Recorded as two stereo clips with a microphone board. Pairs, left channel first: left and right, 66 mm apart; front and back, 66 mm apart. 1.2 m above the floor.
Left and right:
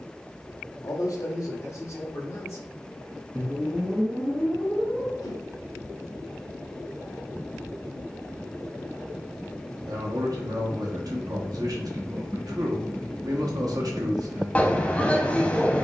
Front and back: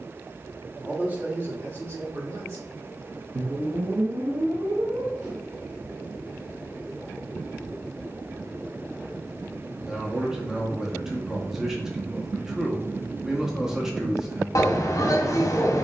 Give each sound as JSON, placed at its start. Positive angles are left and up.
{"t": 0.8, "sound": "a man speaking", "azimuth_deg": 105, "distance_m": 1.0}
{"t": 3.4, "sound": "a whoosh", "azimuth_deg": -165, "distance_m": 0.9}
{"t": 5.2, "sound": "a whoosh", "azimuth_deg": 110, "distance_m": 1.9}
{"t": 9.8, "sound": "a man speaking", "azimuth_deg": -100, "distance_m": 0.8}
{"t": 14.6, "sound": "a bird", "azimuth_deg": 20, "distance_m": 0.6}